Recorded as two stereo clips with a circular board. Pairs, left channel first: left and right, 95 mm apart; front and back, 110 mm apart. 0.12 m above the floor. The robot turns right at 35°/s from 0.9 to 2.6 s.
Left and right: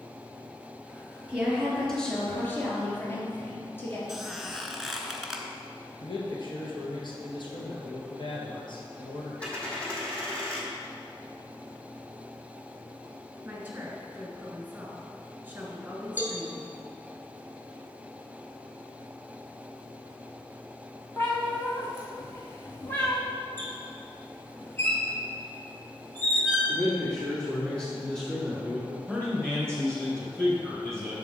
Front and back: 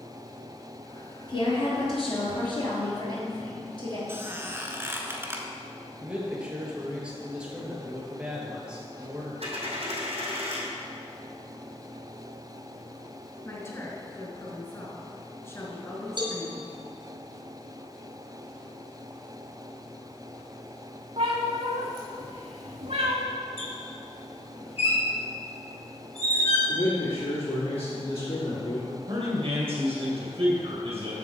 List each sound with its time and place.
1.3 s a woman speaking: 15° right, 2.5 m; by 4.0 s 30° left, 2.5 m
4.1 s a squeak: 175° right, 0.9 m
6.0 s a man speaking: 100° left, 2 m
9.4 s a dropped coin: 165° left, 2 m
13.4 s a woman speaking: 40° right, 1.5 m
16.2 s a cowbell: 155° right, 1.2 m
21.2 s a cat meowing: 155° left, 1.7 m
23.6 s a squeak: 25° left, 1.5 m
26.7 s a man speaking: 15° left, 3 m
29.1 s a man speaking: 170° left, 2.5 m